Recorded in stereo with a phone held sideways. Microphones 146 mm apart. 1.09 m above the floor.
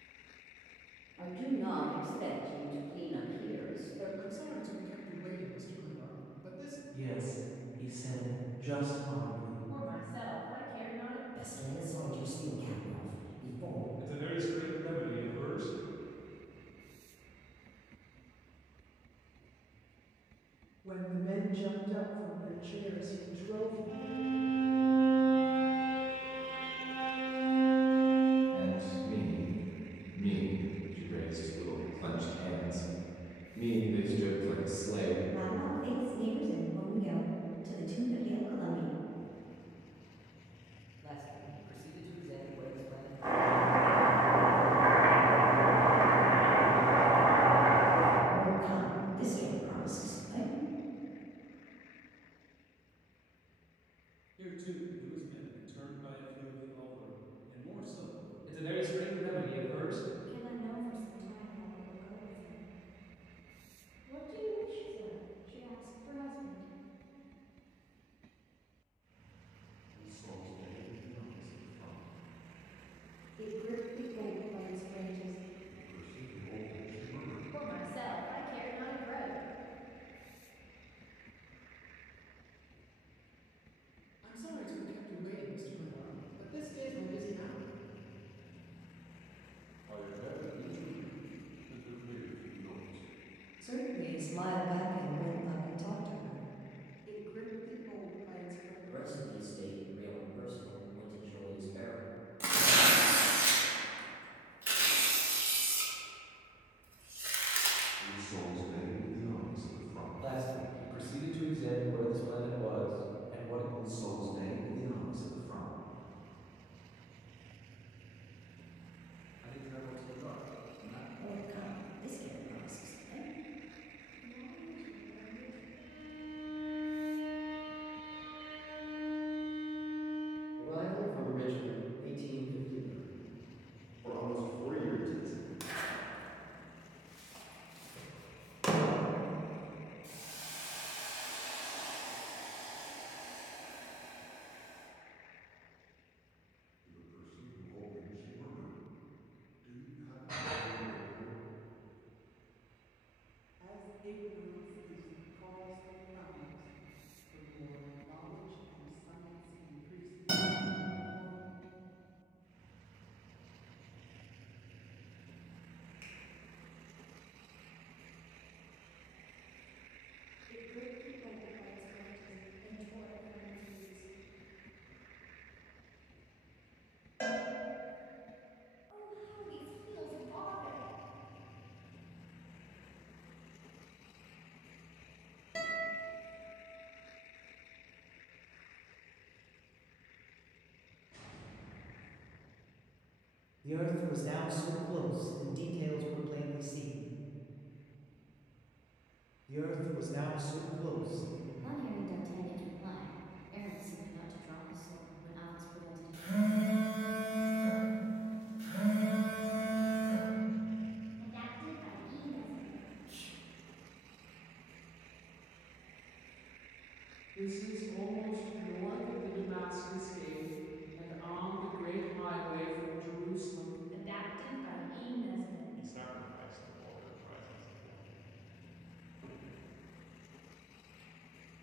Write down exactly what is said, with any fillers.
I do not expect you to clean up here. There are concerns we can't be waiting, Mister Glenmore. But this... Yes, he said, just audibly. For myself, I care not if... Best lay aside your steel cap off before... It's a very strange remedy of hers. When the men jumped up from their chairs, he drove them. And me, me, she raised his little clenched hands. Me, they stripped like a slave. Mama thinks neighbors in Romeo to the tune of Hail Columbia. Lastly, he proceeded to examine where his plan. Oh, come, this game promises something. Here too, the newsmen returned by a few of the over, and more so. It's a very strange remedy of hers. Can I know for some time how I will go with him? What do you wish, sir? She asked her husband. It gripped the gold by its branches. For myself, I care not a bread. I'm sorry to have kept you waiting, Mister Glenmore, but this is my busy hour. I have an interview with the clear notes. Certainly, he smiled back and went up and talked to her. It gripped the gold by its branches. The rest of the estate, real and personal, went to Julius Barrow. Lastly, he proceeded to examine where this planet was and what it was. Soul's name in the arms of the front. I didn't travel to the dark. Not more to come. This game promises something. Arrival from Richmond, eighteen fifty-nine. For almost four years, it's The earth was now so close, the details were plainly seen. The earth was now so close. On hearing D'Artagnan's reply, Aramis simply not to draw his sword when Athos prevented him. Adapted by E. This is almost north of the Damascus Gate and on the great highway from Jerusalem. Adapted by E. Nesbitt. He sacrificed the water.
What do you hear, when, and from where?
1.2 s a woman speaking: 65° right (ahead or behind), 1.5 m
4.2 s a man speaking: 25° right (ahead or behind), 0.6 m
6.9 s a woman speaking: 70° right (ahead or behind), 1.9 m
9.7 s a woman speaking: 25° right (ahead or behind), 0.8 m
11.3 s a man speaking: 45° right (ahead or behind), 1.9 m
14.0 s a man speaking: 25° right (ahead or behind), 1.1 m
20.8 s a woman speaking: 40° right (ahead or behind), 1.6 m
23.9 s a violin: 60° left (ahead or behind), 0.6 m
28.5 s a man speaking: 60° left (ahead or behind), 1.1 m
35.3 s a woman speaking: 65° right (ahead or behind), 1.6 m
41.0 s a man speaking: 20° right (ahead or behind), 0.7 m
43.2 s chopping: 25° right (ahead or behind), 0.7 m
48.3 s a woman speaking: 60° right (ahead or behind), 1.4 m
54.4 s a man speaking: 40° right (ahead or behind), 0.8 m
58.5 s a man speaking: 30° right (ahead or behind), 0.9 m
60.2 s a woman speaking: 15° right (ahead or behind), 1.1 m
64.1 s a woman speaking: 35° right (ahead or behind), 0.8 m
69.9 s a man speaking: 70° right (ahead or behind), 2.0 m
73.4 s a woman speaking: 25° right (ahead or behind), 0.7 m
75.7 s a man speaking: 50° right (ahead or behind), 1.5 m
77.5 s a woman speaking: 30° left (ahead or behind), 0.8 m
84.2 s a man speaking: 35° left (ahead or behind), 0.8 m
89.9 s a man speaking: 45° right (ahead or behind), 0.6 m
93.6 s a woman speaking: 30° left (ahead or behind), 0.7 m
97.1 s a woman speaking: centre (ahead or behind), 1.1 m
98.8 s a man speaking: 45° right (ahead or behind), 2.0 m
102.4 s tearing paper: 15° right (ahead or behind), 0.5 m
108.0 s a man speaking: 10° right (ahead or behind), 0.7 m
110.2 s a man speaking: 35° right (ahead or behind), 1.1 m
113.7 s a man speaking: 25° right (ahead or behind), 0.8 m
119.4 s a man speaking: 15° right (ahead or behind), 0.6 m
121.2 s a woman speaking: 70° right (ahead or behind), 0.7 m
124.1 s a woman speaking: 40° right (ahead or behind), 0.9 m
125.8 s a violin: 70° left (ahead or behind), 1.5 m
130.6 s a man speaking: 70° left (ahead or behind), 0.7 m
134.0 s a man speaking: 15° left (ahead or behind), 1.5 m
135.6 s a zipper: centre (ahead or behind), 0.5 m
140.0 s a hiss: 60° right (ahead or behind), 1.3 m
146.8 s a man speaking: 40° left (ahead or behind), 1.5 m
150.3 s dishes clattering: 75° right (ahead or behind), 1.7 m
153.6 s a woman speaking: 70° right (ahead or behind), 0.8 m
160.3 s a guitar: 45° right (ahead or behind), 1.6 m
166.0 s a finger snap: 15° right (ahead or behind), 0.8 m
170.5 s a woman speaking: 35° right (ahead or behind), 0.8 m
177.2 s a cowbell: 15° left (ahead or behind), 0.7 m
178.9 s a woman speaking: 40° left (ahead or behind), 0.9 m
185.6 s a guitar: 5° left (ahead or behind), 0.5 m
191.1 s an explosion: 85° right, 1.6 m
193.6 s a man speaking: 35° right (ahead or behind), 0.6 m
199.5 s a man speaking: 30° right (ahead or behind), 0.7 m
201.6 s a woman speaking: 25° right (ahead or behind), 0.7 m
206.1 s a phone buzzing: 50° right (ahead or behind), 1.3 m
211.2 s a woman speaking: 80° right, 1.7 m
213.1 s whispering: 50° right (ahead or behind), 0.5 m
217.3 s a woman speaking: 15° left (ahead or behind), 0.8 m
223.9 s a woman speaking: 65° left (ahead or behind), 0.9 m
225.8 s a man speaking: 65° right (ahead or behind), 0.6 m
229.2 s a cupboard door: 30° right (ahead or behind), 0.6 m